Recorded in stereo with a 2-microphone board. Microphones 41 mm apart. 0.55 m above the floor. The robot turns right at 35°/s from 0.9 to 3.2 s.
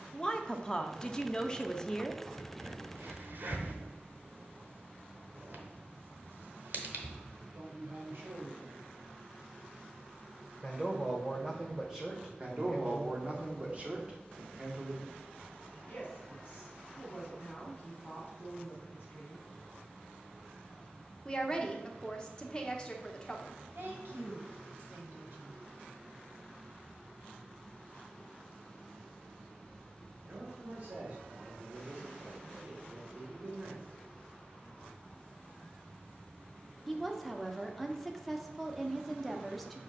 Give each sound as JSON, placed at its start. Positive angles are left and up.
{"t": 0.1, "sound": "a woman speaking", "side_deg": 20, "distance_m": 0.6}
{"t": 2.4, "sound": "a crack", "side_deg": -80, "distance_m": 1.1}
{"t": 7.4, "sound": "a man speaking", "side_deg": -55, "distance_m": 2.5}
{"t": 10.6, "sound": "a man speaking", "side_deg": 0, "distance_m": 1.5}
{"t": 12.4, "sound": "a man speaking", "side_deg": -30, "distance_m": 1.5}
{"t": 15.9, "sound": "a woman speaking", "side_deg": 35, "distance_m": 2.0}
{"t": 21.2, "sound": "a woman speaking", "side_deg": 25, "distance_m": 1.0}
{"t": 23.8, "sound": "a woman speaking", "side_deg": -60, "distance_m": 1.9}
{"t": 30.2, "sound": "a man speaking", "side_deg": -35, "distance_m": 1.6}
{"t": 36.9, "sound": "a woman speaking", "side_deg": 5, "distance_m": 0.9}